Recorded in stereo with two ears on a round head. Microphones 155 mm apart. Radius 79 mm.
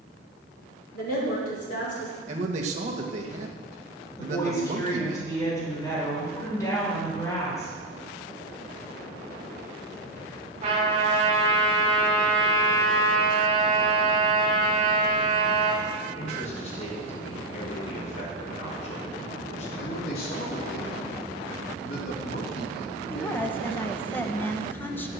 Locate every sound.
0.9 s a woman speaking: 65° left (ahead or behind), 5.5 m; by 2.2 s 50° left (ahead or behind), 5.5 m
2.3 s a man speaking: 40° right (ahead or behind), 2 m
4.2 s a woman speaking: 20° left (ahead or behind), 5 m
10.6 s a trumpet: 35° right (ahead or behind), 7 m
16.1 s a man speaking: 45° left (ahead or behind), 5.5 m
19.8 s a man speaking: 55° left (ahead or behind), 4 m
23.1 s a woman speaking: 15° left (ahead or behind), 1.5 m